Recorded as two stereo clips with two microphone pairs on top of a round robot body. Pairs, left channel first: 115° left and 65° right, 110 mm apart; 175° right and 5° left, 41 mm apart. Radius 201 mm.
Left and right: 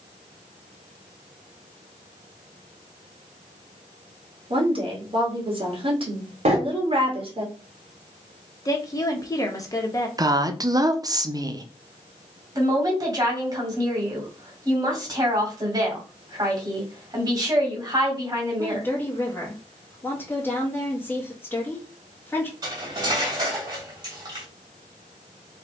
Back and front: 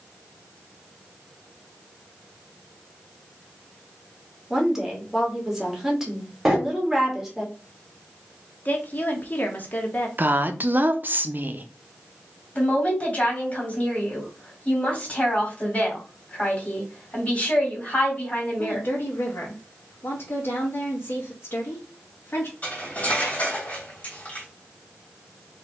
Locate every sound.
4.5 s a woman speaking: 70° right, 2.0 m
6.5 s breathing: 80° right, 1.5 m
8.7 s a woman speaking: 155° left, 1.4 m
10.2 s a woman speaking: 20° right, 0.8 m
12.6 s a woman speaking: 115° right, 2.5 m
18.6 s a woman speaking: 175° right, 1.3 m
22.6 s cutlery clinking: 115° right, 2.5 m